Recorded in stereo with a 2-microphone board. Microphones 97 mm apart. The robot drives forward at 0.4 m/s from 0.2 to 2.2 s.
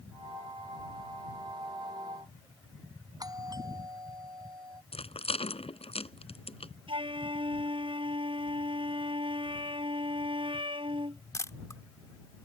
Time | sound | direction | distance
3.2 | a doorbell | 40° right (ahead or behind) | ?
4.9 | a rattle | 85° left | ?
6.9 | a flute | 60° right (ahead or behind) | ?
11.3 | a camera shutter | 30° left (ahead or behind) | ?